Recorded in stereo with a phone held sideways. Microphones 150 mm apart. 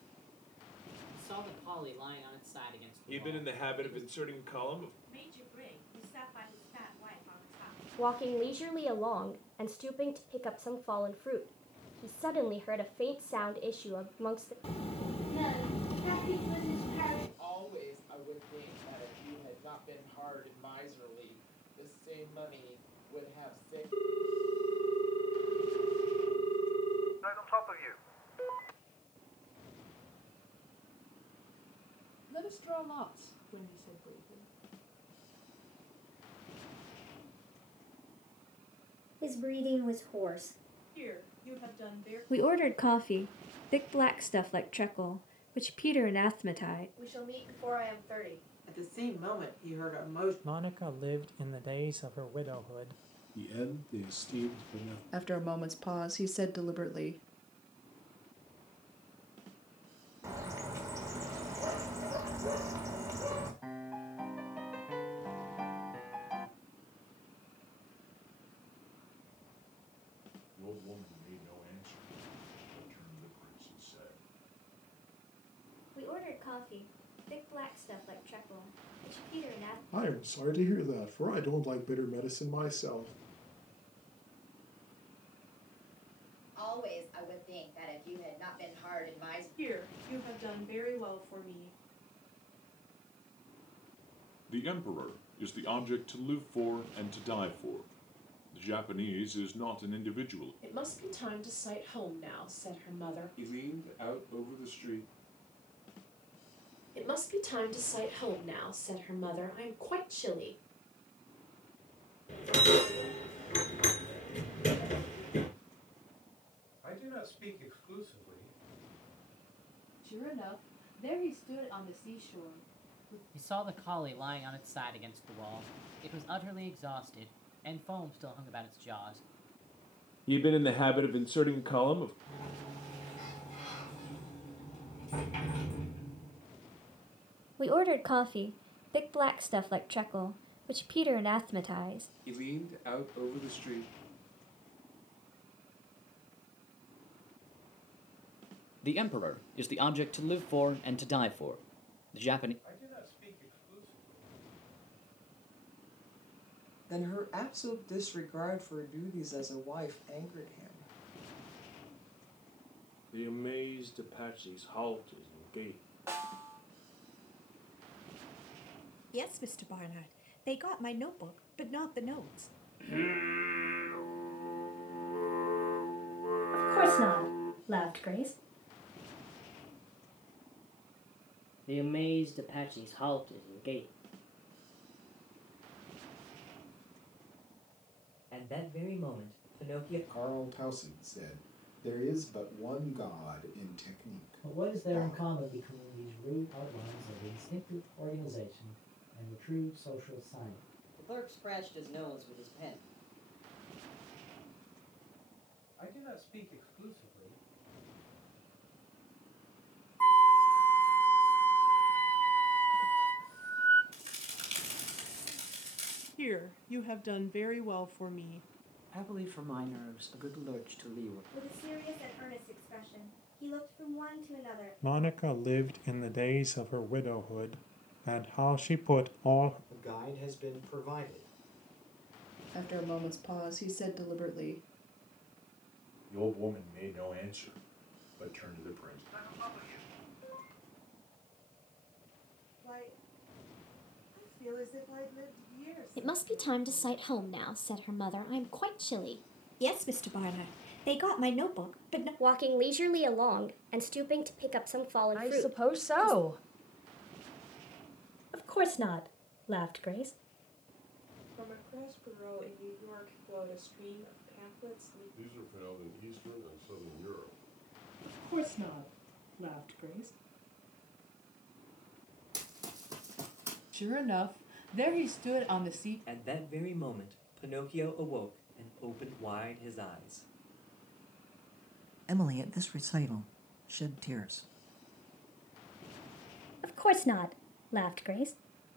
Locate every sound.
1.1 s a man speaking: 35° right (ahead or behind), 3 m
3.1 s a man speaking: 60° left (ahead or behind), 1.5 m
5.1 s a woman speaking: 85° left, 5.5 m
8.0 s a woman speaking: 20° left (ahead or behind), 0.8 m
14.6 s a child speaking: 45° left (ahead or behind), 1.0 m
17.4 s a woman speaking: 50° left (ahead or behind), 3 m
23.9 s a ringtone: 40° left (ahead or behind), 1.8 m
27.2 s a man speaking: 15° left (ahead or behind), 0.7 m
32.3 s a woman speaking: 40° left (ahead or behind), 1.7 m
39.2 s a woman speaking: 20° right (ahead or behind), 2.5 m
40.9 s a woman speaking: 65° left (ahead or behind), 4.5 m
42.3 s a woman speaking: 70° left (ahead or behind), 0.7 m
47.0 s a woman speaking: 25° right (ahead or behind), 5 m
48.7 s a woman speaking: 85° left, 2.5 m
50.4 s a man speaking: 35° right (ahead or behind), 0.6 m
53.4 s a man speaking: 35° left (ahead or behind), 1.7 m
55.1 s a woman speaking: centre (ahead or behind), 1.3 m
60.2 s a bird: 20° right (ahead or behind), 1.5 m
63.6 s a piano: 5° right (ahead or behind), 0.7 m
70.5 s a man speaking: 5° left (ahead or behind), 3 m
76.0 s a woman speaking: 60° left (ahead or behind), 2.5 m
79.9 s a man speaking: 60° left (ahead or behind), 1.5 m
86.5 s a woman speaking: 85° left, 5 m
89.6 s a woman speaking: 75° left (ahead or behind), 5.5 m
94.5 s a man speaking: 45° left (ahead or behind), 0.7 m
100.6 s a woman speaking: 80° left, 4 m
103.4 s a man speaking: 50° left (ahead or behind), 6 m
107.0 s a woman speaking: 70° left (ahead or behind), 3 m
112.3 s a bell: 60° left (ahead or behind), 2.5 m
116.8 s a man speaking: 70° left (ahead or behind), 6.5 m
120.0 s a woman speaking: 60° left (ahead or behind), 5 m
123.3 s a man speaking: 10° right (ahead or behind), 0.8 m
130.3 s a man speaking: 35° left (ahead or behind), 0.6 m
132.3 s a sliding door: 55° left (ahead or behind), 4.5 m
137.6 s a woman speaking: 35° right (ahead or behind), 0.6 m
142.3 s a man speaking: 70° left (ahead or behind), 1.7 m
148.8 s a man speaking: 55° left (ahead or behind), 0.5 m
152.6 s a man speaking: 75° left (ahead or behind), 7 m
156.9 s a woman speaking: 20° left (ahead or behind), 2.0 m
163.1 s a man speaking: 35° left (ahead or behind), 1.5 m
166.1 s a snare drum: 20° right (ahead or behind), 1.1 m
169.1 s a woman speaking: 70° left (ahead or behind), 0.8 m
172.8 s singing: 75° left (ahead or behind), 1.6 m
176.5 s a woman speaking: 10° left (ahead or behind), 2.5 m
181.7 s a man speaking: 55° left (ahead or behind), 1.0 m
188.3 s a man speaking: 60° left (ahead or behind), 2 m
190.1 s a man speaking: 50° left (ahead or behind), 3 m
194.4 s a man speaking: 55° left (ahead or behind), 3.5 m
201.0 s a man speaking: 55° left (ahead or behind), 3 m
205.8 s a man speaking: 60° left (ahead or behind), 5 m
210.0 s a flute: 15° left (ahead or behind), 0.6 m
213.9 s a crack: 45° right (ahead or behind), 2.5 m
216.2 s a woman speaking: 65° left (ahead or behind), 0.5 m
218.9 s a woman speaking: 10° right (ahead or behind), 1.5 m
221.3 s a woman speaking: 85° left, 5 m
224.8 s a man speaking: 60° left (ahead or behind), 0.6 m
229.7 s a man speaking: 65° left (ahead or behind), 3 m
232.5 s a woman speaking: 70° left (ahead or behind), 1.9 m
236.1 s a man speaking: 15° right (ahead or behind), 4.5 m
239.1 s a man speaking: 70° left (ahead or behind), 1.8 m
242.6 s a woman speaking: 70° left (ahead or behind), 6 m
246.0 s a woman speaking: 35° left (ahead or behind), 0.6 m
249.6 s a woman speaking: 55° left (ahead or behind), 1.2 m
252.2 s a woman speaking: 80° right, 0.6 m
255.2 s a woman speaking: 5° right (ahead or behind), 0.6 m
258.3 s a woman speaking: 45° left (ahead or behind), 1.1 m
261.4 s a woman speaking: 40° right (ahead or behind), 4 m
265.1 s a man speaking: 30° right (ahead or behind), 3.5 m
268.1 s a woman speaking: 70° right (ahead or behind), 1.7 m
272.3 s running footsteps: 30° right (ahead or behind), 2.5 m; by 273.6 s 15° right (ahead or behind), 1.8 m
273.7 s a woman speaking: 65° right (ahead or behind), 1.3 m
276.1 s a man speaking: 65° left (ahead or behind), 1.8 m
282.1 s a man speaking: 20° right (ahead or behind), 0.7 m
286.6 s a woman speaking: 70° left (ahead or behind), 0.7 m